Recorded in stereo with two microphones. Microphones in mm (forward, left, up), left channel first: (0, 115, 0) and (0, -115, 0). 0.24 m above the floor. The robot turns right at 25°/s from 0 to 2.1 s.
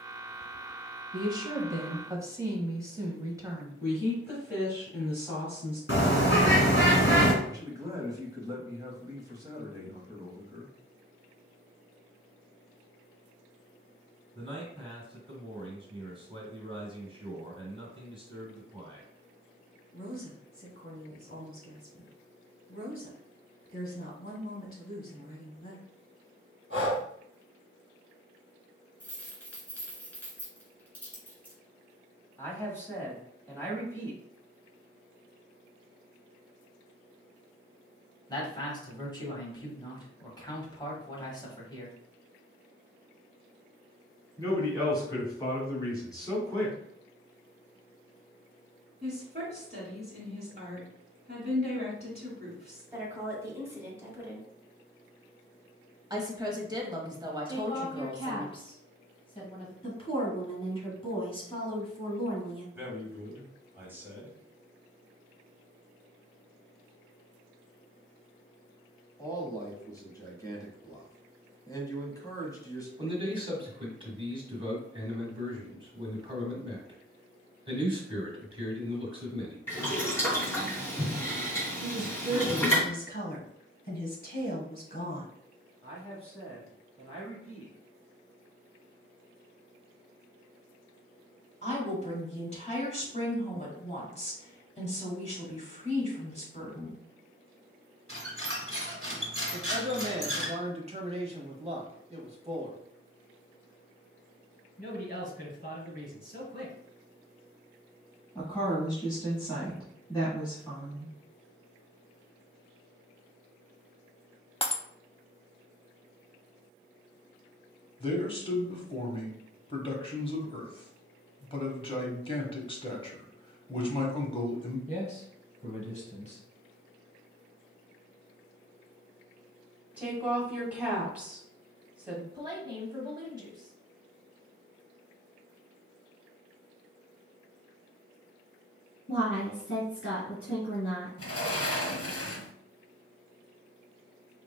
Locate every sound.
1.1 s a woman speaking: 20° right (ahead or behind), 0.9 m; by 3.7 s 15° right (ahead or behind), 0.9 m
3.8 s a woman speaking: 10° left (ahead or behind), 2.5 m
5.9 s a bird: 50° left (ahead or behind), 1.9 m
7.4 s a man speaking: 15° right (ahead or behind), 1.1 m
14.3 s a man speaking: 25° right (ahead or behind), 2.0 m
19.9 s a woman speaking: 40° left (ahead or behind), 1.8 m
26.7 s breathing: 55° left (ahead or behind), 2.0 m
29.0 s keys jangling: 5° left (ahead or behind), 1.9 m
32.4 s a man speaking: 10° left (ahead or behind), 1.4 m
38.3 s a man speaking: 20° left (ahead or behind), 1.3 m
44.4 s a man speaking: 15° left (ahead or behind), 2.0 m
49.0 s a woman speaking: 40° right (ahead or behind), 1.6 m
52.9 s a woman speaking: 10° right (ahead or behind), 1.6 m
56.1 s a woman speaking: 15° right (ahead or behind), 0.9 m
57.5 s a woman speaking: 20° left (ahead or behind), 1.6 m
59.8 s a woman speaking: 25° left (ahead or behind), 1.9 m
62.8 s a man speaking: 10° right (ahead or behind), 1.4 m
69.2 s a man speaking: 15° left (ahead or behind), 1.3 m
73.0 s a man speaking: 20° right (ahead or behind), 1.6 m
79.7 s boiling: 10° left (ahead or behind), 2.5 m
81.8 s a woman speaking: 40° left (ahead or behind), 1.4 m
85.8 s a man speaking: 25° left (ahead or behind), 1.7 m
91.6 s a woman speaking: 30° left (ahead or behind), 1.8 m
98.1 s a squeak: 55° right (ahead or behind), 1.7 m
99.5 s a man speaking: 25° right (ahead or behind), 1.0 m
104.8 s a man speaking: 40° left (ahead or behind), 1.9 m
108.3 s a woman speaking: 20° left (ahead or behind), 1.5 m
114.6 s breaking glass: 25° left (ahead or behind), 0.5 m
118.0 s a man speaking: 25° left (ahead or behind), 1.0 m
124.9 s a man speaking: 30° left (ahead or behind), 1.2 m
130.0 s a woman speaking: 5° right (ahead or behind), 1.8 m
132.3 s a woman speaking: 15° right (ahead or behind), 1.2 m
139.1 s a woman speaking: 50° left (ahead or behind), 1.9 m
141.2 s a sliding door: 90° left, 0.9 m